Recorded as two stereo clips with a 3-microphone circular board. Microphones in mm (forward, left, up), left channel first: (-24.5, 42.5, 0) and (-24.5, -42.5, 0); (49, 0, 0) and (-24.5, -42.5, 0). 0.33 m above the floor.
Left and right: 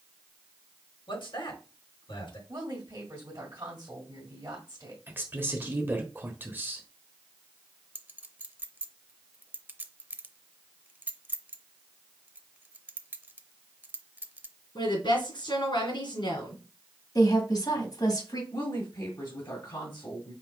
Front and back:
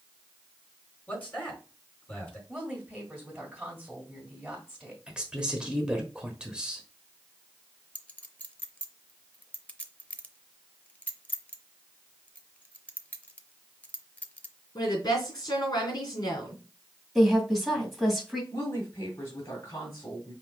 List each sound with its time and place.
1.1 s a man speaking: 100° left, 4 m
2.5 s a woman speaking: 70° right, 1.8 m
5.1 s a woman speaking: 85° right, 1.1 m
8.0 s a clink: 35° right, 0.6 m
14.8 s a woman speaking: 70° left, 3.5 m
17.1 s a woman speaking: 120° left, 2.0 m
18.5 s a woman speaking: 80° left, 2 m